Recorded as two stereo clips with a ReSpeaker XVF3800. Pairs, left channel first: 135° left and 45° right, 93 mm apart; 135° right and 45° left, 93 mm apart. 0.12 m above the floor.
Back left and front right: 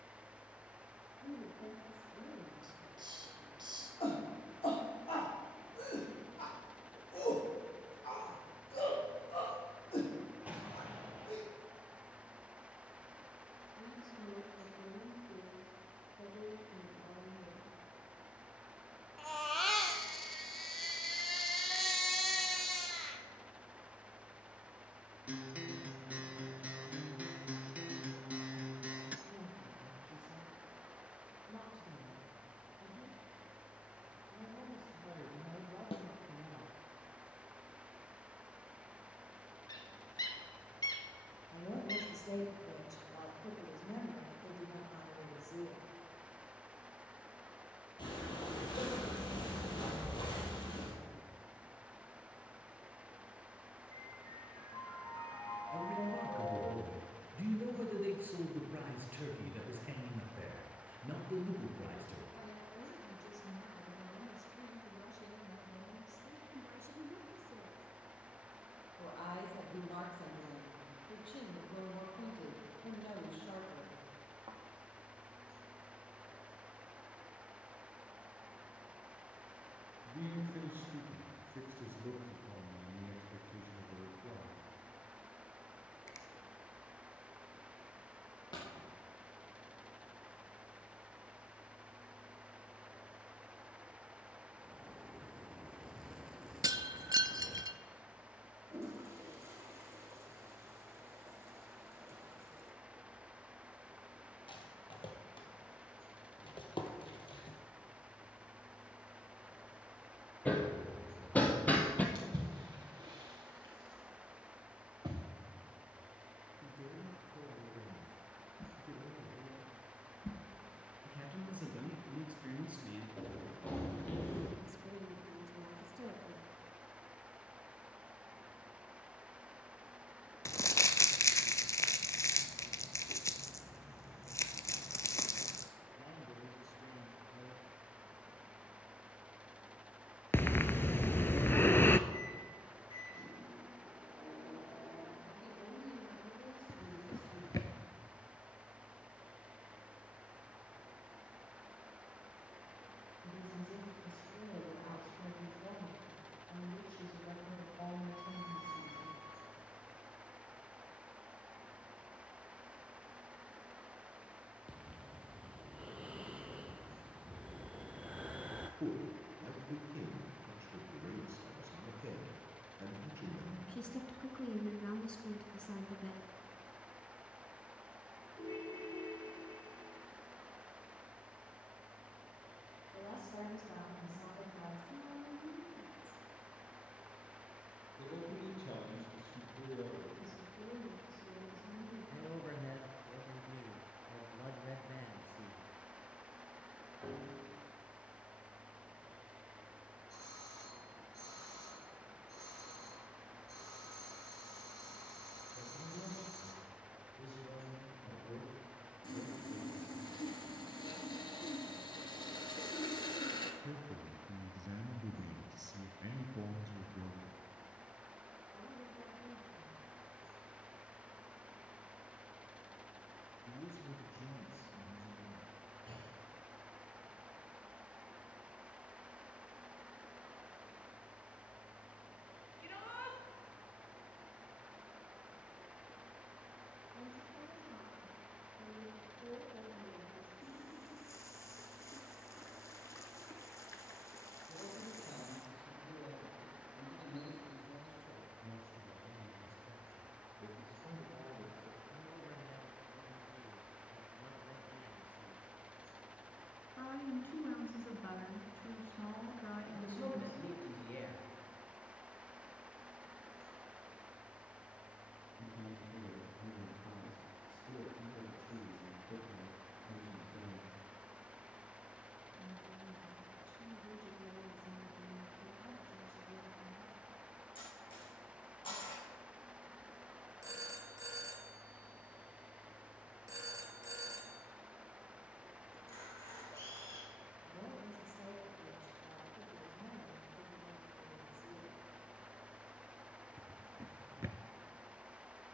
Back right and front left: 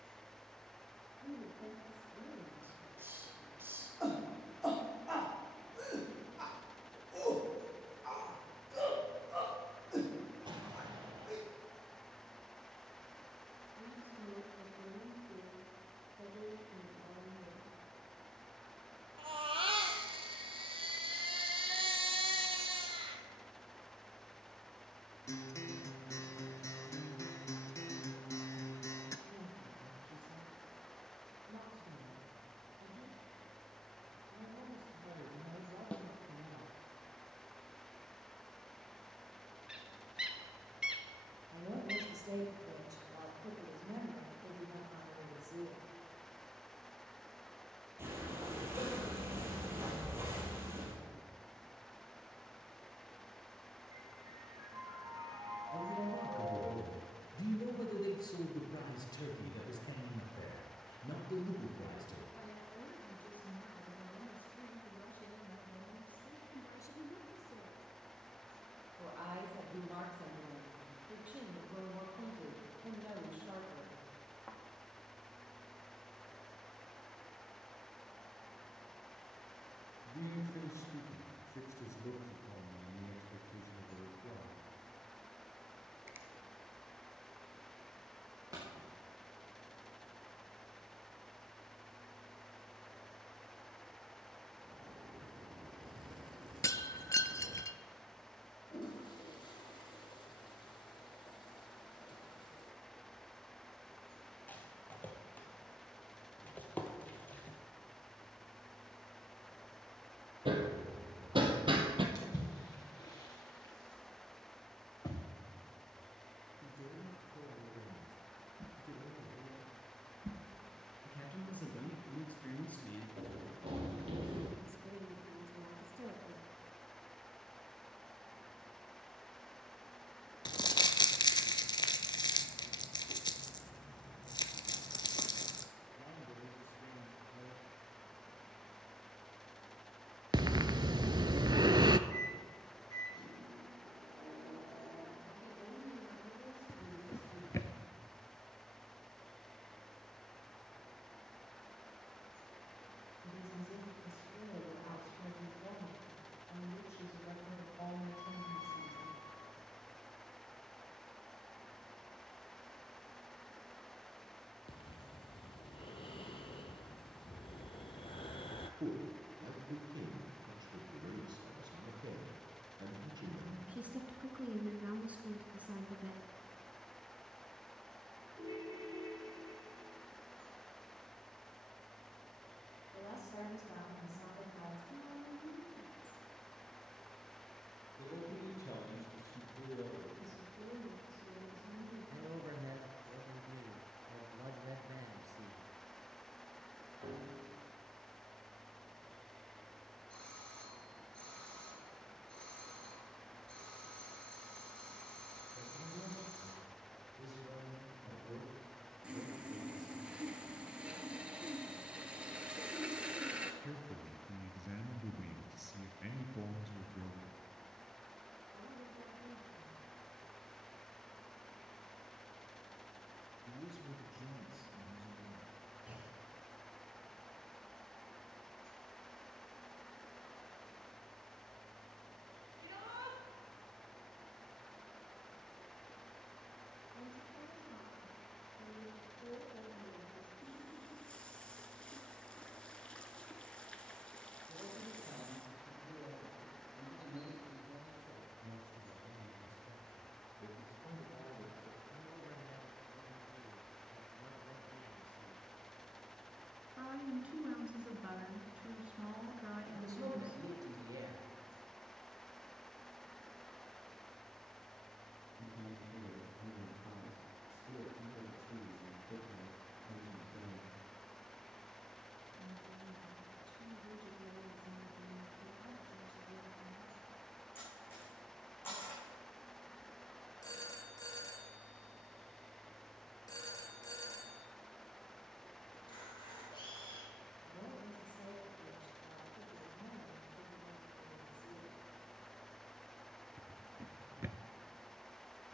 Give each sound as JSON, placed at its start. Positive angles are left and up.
{"t": 1.2, "sound": "a woman speaking", "azimuth_deg": 130, "distance_m": 6.0}
{"t": 2.6, "sound": "a hiss", "azimuth_deg": -20, "distance_m": 1.4}
{"t": 4.0, "sound": "a shout", "azimuth_deg": 135, "distance_m": 5.5}
{"t": 10.4, "sound": "an explosion", "azimuth_deg": 30, "distance_m": 2.0}
{"t": 13.8, "sound": "a woman speaking", "azimuth_deg": 110, "distance_m": 2.5}
{"t": 19.2, "sound": "a baby crying", "azimuth_deg": 50, "distance_m": 1.5}
{"t": 25.3, "sound": "a guitar", "azimuth_deg": -110, "distance_m": 0.8}
{"t": 29.3, "sound": "a woman speaking", "azimuth_deg": 35, "distance_m": 3.0}
{"t": 35.9, "sound": "a snare drum", "azimuth_deg": 145, "distance_m": 0.6}
{"t": 39.7, "sound": "a bird", "azimuth_deg": 120, "distance_m": 1.2}
{"t": 41.5, "sound": "a woman speaking", "azimuth_deg": 90, "distance_m": 3.0}
{"t": 48.0, "sound": "breathing", "azimuth_deg": 105, "distance_m": 3.0}
{"t": 53.9, "sound": "a piano", "azimuth_deg": 90, "distance_m": 3.0}
{"t": 55.7, "sound": "a man speaking", "azimuth_deg": -110, "distance_m": 2.5}
{"t": 62.4, "sound": "a woman speaking", "azimuth_deg": 160, "distance_m": 1.5}
{"t": 66.5, "sound": "a woman speaking", "azimuth_deg": -95, "distance_m": 1.6}
{"t": 69.0, "sound": "a woman speaking", "azimuth_deg": 120, "distance_m": 3.5}
{"t": 74.5, "sound": "a thud", "azimuth_deg": -55, "distance_m": 1.7}
{"t": 80.0, "sound": "a man speaking", "azimuth_deg": -100, "distance_m": 2.0}
{"t": 86.1, "sound": "a finger snap", "azimuth_deg": 95, "distance_m": 1.1}
{"t": 88.5, "sound": "a pop", "azimuth_deg": 100, "distance_m": 5.5}
{"t": 94.6, "sound": "a zipper", "azimuth_deg": 40, "distance_m": 0.9}
{"t": 96.6, "sound": "breaking glass", "azimuth_deg": -85, "distance_m": 0.5}
{"t": 98.7, "sound": "a toilet flushing", "azimuth_deg": -105, "distance_m": 2.5}
{"t": 104.5, "sound": "a rattle", "azimuth_deg": 155, "distance_m": 1.4}
{"t": 110.5, "sound": "hammering", "azimuth_deg": 60, "distance_m": 1.6}
{"t": 112.2, "sound": "a splash", "azimuth_deg": -85, "distance_m": 2.5}
{"t": 116.6, "sound": "a man speaking", "azimuth_deg": -105, "distance_m": 2.0}
{"t": 118.6, "sound": "a whoosh", "azimuth_deg": 90, "distance_m": 1.3}
{"t": 121.0, "sound": "a man speaking", "azimuth_deg": -90, "distance_m": 1.6}
{"t": 123.2, "sound": "running footsteps", "azimuth_deg": 55, "distance_m": 3.5}
{"t": 124.6, "sound": "a woman speaking", "azimuth_deg": -10, "distance_m": 1.9}
{"t": 130.4, "sound": "crumpling", "azimuth_deg": -170, "distance_m": 0.6}
{"t": 136.0, "sound": "a man speaking", "azimuth_deg": 165, "distance_m": 1.9}
{"t": 140.3, "sound": "breathing", "azimuth_deg": 70, "distance_m": 0.5}
{"t": 142.1, "sound": "a microwave", "azimuth_deg": 170, "distance_m": 6.5}
{"t": 145.2, "sound": "a woman speaking", "azimuth_deg": 160, "distance_m": 4.0}
{"t": 146.7, "sound": "a drawer", "azimuth_deg": 175, "distance_m": 0.8}
{"t": 153.2, "sound": "a woman speaking", "azimuth_deg": 165, "distance_m": 5.5}
{"t": 158.1, "sound": "a squeak", "azimuth_deg": -90, "distance_m": 3.0}
{"t": 164.7, "sound": "breathing", "azimuth_deg": -125, "distance_m": 0.7}
{"t": 168.8, "sound": "a man speaking", "azimuth_deg": 15, "distance_m": 3.0}
{"t": 173.7, "sound": "a woman speaking", "azimuth_deg": 80, "distance_m": 1.1}
{"t": 178.4, "sound": "a ringtone", "azimuth_deg": 90, "distance_m": 3.0}
{"t": 182.9, "sound": "a woman speaking", "azimuth_deg": 170, "distance_m": 5.5}
{"t": 184.9, "sound": "a woman speaking", "azimuth_deg": -120, "distance_m": 3.0}
{"t": 188.0, "sound": "a man speaking", "azimuth_deg": 175, "distance_m": 3.5}
{"t": 190.2, "sound": "a woman speaking", "azimuth_deg": 95, "distance_m": 5.0}
{"t": 192.1, "sound": "a man speaking", "azimuth_deg": 75, "distance_m": 1.4}
{"t": 197.0, "sound": "a piano", "azimuth_deg": 50, "distance_m": 3.5}
{"t": 200.1, "sound": "a doorbell", "azimuth_deg": 150, "distance_m": 3.0}
{"t": 205.5, "sound": "a man speaking", "azimuth_deg": 135, "distance_m": 6.5}
{"t": 209.0, "sound": "sawing", "azimuth_deg": 120, "distance_m": 1.1}
{"t": 213.6, "sound": "a man speaking", "azimuth_deg": -45, "distance_m": 1.7}
{"t": 218.5, "sound": "a woman speaking", "azimuth_deg": 65, "distance_m": 3.0}
{"t": 223.4, "sound": "a man speaking", "azimuth_deg": 125, "distance_m": 1.4}
{"t": 225.9, "sound": "a clunk", "azimuth_deg": -30, "distance_m": 1.3}
{"t": 232.6, "sound": "a shout", "azimuth_deg": 70, "distance_m": 2.5}
{"t": 236.9, "sound": "a woman speaking", "azimuth_deg": -110, "distance_m": 3.5}
{"t": 240.4, "sound": "a running tap", "azimuth_deg": 155, "distance_m": 1.0}
{"t": 244.5, "sound": "a man speaking", "azimuth_deg": 120, "distance_m": 4.5}
{"t": 248.4, "sound": "a man speaking", "azimuth_deg": 5, "distance_m": 1.7}
{"t": 250.4, "sound": "a man speaking", "azimuth_deg": -85, "distance_m": 3.5}
{"t": 251.9, "sound": "a man speaking", "azimuth_deg": 175, "distance_m": 1.4}
{"t": 256.8, "sound": "a woman speaking", "azimuth_deg": 105, "distance_m": 1.7}
{"t": 259.7, "sound": "a man speaking", "azimuth_deg": 70, "distance_m": 2.5}
{"t": 265.4, "sound": "a man speaking", "azimuth_deg": 165, "distance_m": 6.0}
{"t": 272.3, "sound": "a woman speaking", "azimuth_deg": 20, "distance_m": 3.5}
{"t": 277.6, "sound": "cutlery clinking", "azimuth_deg": 160, "distance_m": 5.0}
{"t": 280.4, "sound": "a phone ringing", "azimuth_deg": -95, "distance_m": 1.4}
{"t": 285.7, "sound": "a camera shutter", "azimuth_deg": -170, "distance_m": 4.5}
{"t": 287.4, "sound": "a woman speaking", "azimuth_deg": -160, "distance_m": 3.5}
{"t": 293.4, "sound": "a drawer", "azimuth_deg": -5, "distance_m": 0.6}